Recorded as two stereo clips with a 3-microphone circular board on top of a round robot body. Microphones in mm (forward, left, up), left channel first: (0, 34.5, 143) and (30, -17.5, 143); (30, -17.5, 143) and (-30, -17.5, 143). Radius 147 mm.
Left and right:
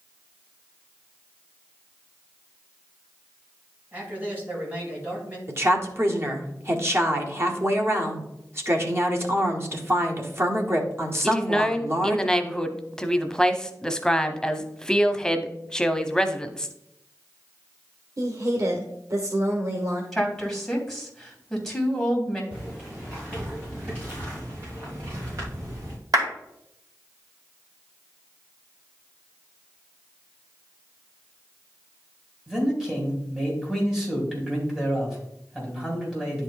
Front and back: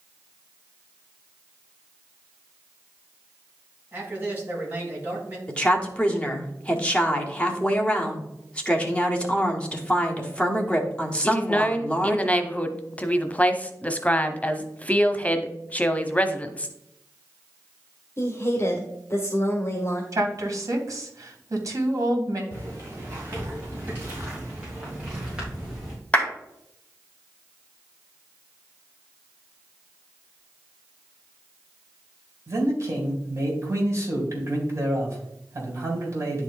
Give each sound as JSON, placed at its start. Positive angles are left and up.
{"t": 3.9, "sound": "a man speaking", "azimuth_deg": -120, "distance_m": 3.5}
{"t": 5.5, "sound": "a woman speaking", "azimuth_deg": -60, "distance_m": 1.7}
{"t": 11.2, "sound": "a woman speaking", "azimuth_deg": 50, "distance_m": 1.0}
{"t": 18.2, "sound": "a woman speaking", "azimuth_deg": -40, "distance_m": 1.5}
{"t": 20.1, "sound": "a woman speaking", "azimuth_deg": -150, "distance_m": 2.5}
{"t": 22.5, "sound": "footsteps", "azimuth_deg": -130, "distance_m": 4.0}
{"t": 26.1, "sound": "a clap", "azimuth_deg": -65, "distance_m": 2.5}
{"t": 32.5, "sound": "a man speaking", "azimuth_deg": -140, "distance_m": 3.5}